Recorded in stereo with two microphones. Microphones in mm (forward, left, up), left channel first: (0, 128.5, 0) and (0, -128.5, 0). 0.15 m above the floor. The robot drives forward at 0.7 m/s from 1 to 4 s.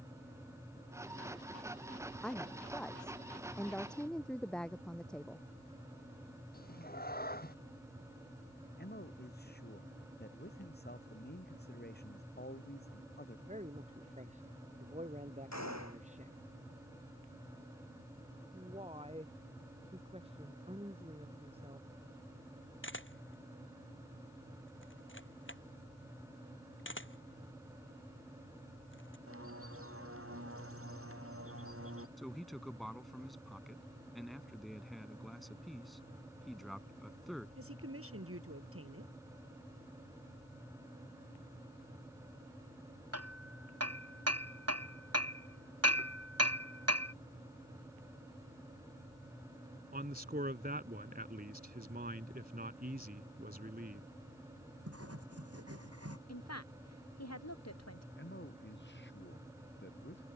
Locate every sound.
2.2 s a woman speaking: centre (ahead or behind); by 5.5 s 5° left (ahead or behind)
6.5 s a cat meowing: 35° left (ahead or behind)
8.8 s a man speaking: 35° left (ahead or behind)
13.5 s a man speaking: 25° right (ahead or behind)
15.5 s a gunshot: 80° left
18.5 s a woman speaking: 20° right (ahead or behind)
22.8 s a camera shutter: 45° left (ahead or behind)
29.3 s a bird: 55° right (ahead or behind)
32.2 s a man speaking: centre (ahead or behind)
37.6 s a woman speaking: 55° right (ahead or behind)
43.1 s hammering: 65° right (ahead or behind)
49.9 s a man speaking: 35° right (ahead or behind)
54.9 s writing: 60° right (ahead or behind)
56.3 s a woman speaking: 70° left (ahead or behind)
58.2 s a man speaking: 40° left (ahead or behind)